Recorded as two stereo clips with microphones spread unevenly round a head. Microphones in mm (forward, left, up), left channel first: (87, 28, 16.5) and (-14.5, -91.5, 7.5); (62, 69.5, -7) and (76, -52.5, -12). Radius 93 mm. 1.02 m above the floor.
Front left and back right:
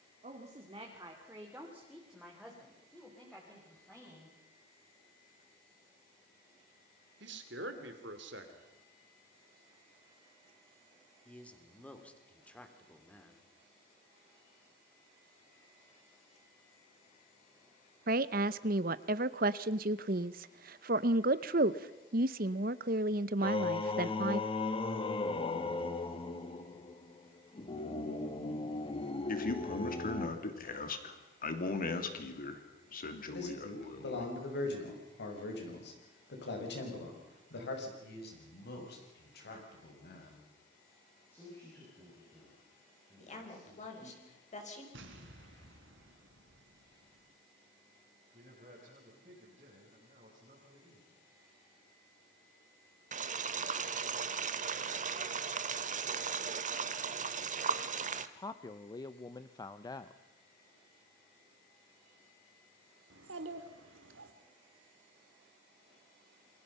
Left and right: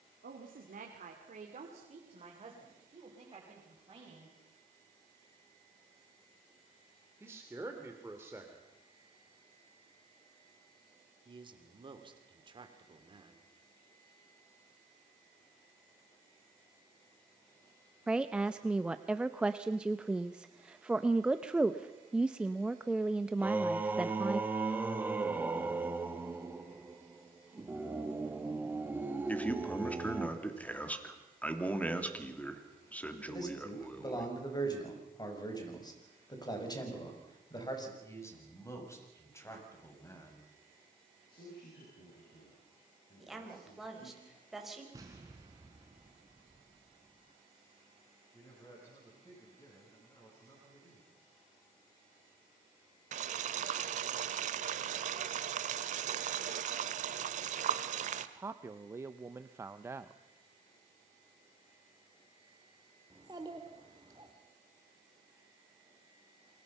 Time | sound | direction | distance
0.2 | a woman speaking | 85° right | 2.5 m
7.2 | a man speaking | 160° right | 2.5 m
11.2 | a man speaking | 35° right | 3 m
18.1 | a woman speaking | 165° right | 0.7 m
23.4 | singing | 10° right | 1.8 m
29.3 | a man speaking | 20° left | 3 m
33.3 | a man speaking | 40° left | 6 m
38.0 | a man speaking | 30° left | 7.5 m
41.3 | a man speaking | 130° left | 7 m
43.2 | a woman speaking | 5° left | 5.5 m
44.9 | an explosion | 155° right | 2 m
48.3 | a man speaking | 170° left | 8 m
53.1 | boiling | 95° right | 1.1 m
58.4 | a man speaking | 15° right | 0.9 m
63.1 | a child speaking | 155° right | 1.9 m